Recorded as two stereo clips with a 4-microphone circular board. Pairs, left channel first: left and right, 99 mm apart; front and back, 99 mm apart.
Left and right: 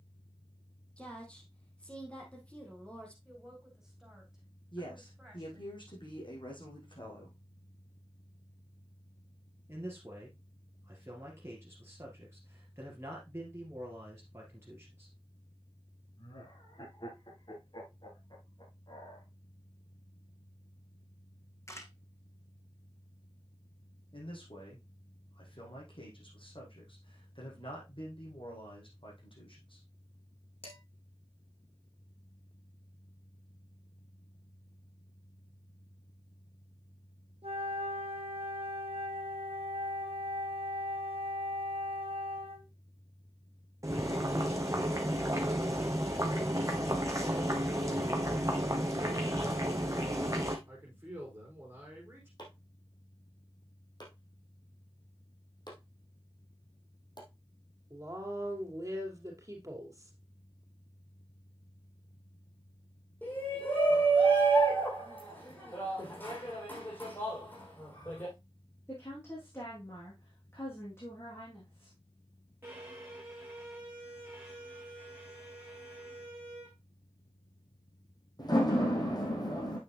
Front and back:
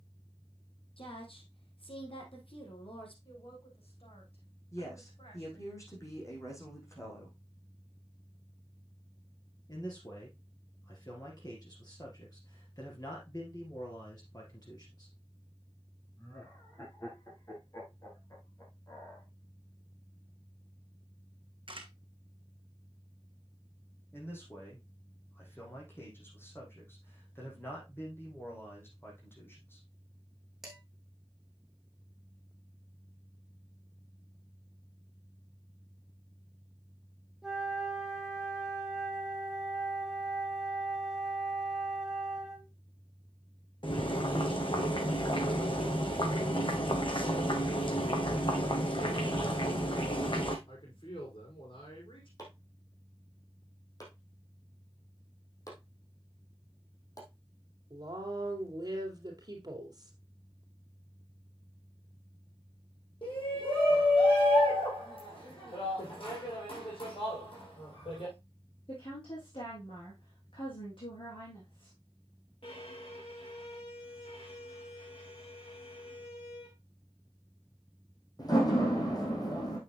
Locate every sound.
1.0 s a woman speaking: 10° left, 3 m
3.2 s a woman speaking: 5° right, 4.5 m
4.7 s a woman speaking: 55° left, 5 m
9.7 s a man speaking: 35° right, 2.5 m
16.2 s laughter: 55° left, 5.5 m
21.7 s a camera shutter: 150° left, 1.3 m
24.1 s a man speaking: 65° left, 4.5 m
30.6 s dishes clattering: 90° left, 3.5 m
37.4 s a flute: 95° right, 1.6 m
43.8 s boiling: 35° right, 1.6 m
50.7 s a man speaking: 25° right, 4.5 m
52.4 s chopping: 50° left, 3.5 m
57.9 s a woman speaking: 140° right, 2.5 m
63.2 s a shout: 20° left, 5 m
68.9 s a woman speaking: 25° left, 5 m
72.6 s a violin: 25° right, 3.5 m
78.4 s a door slam: 45° left, 3.5 m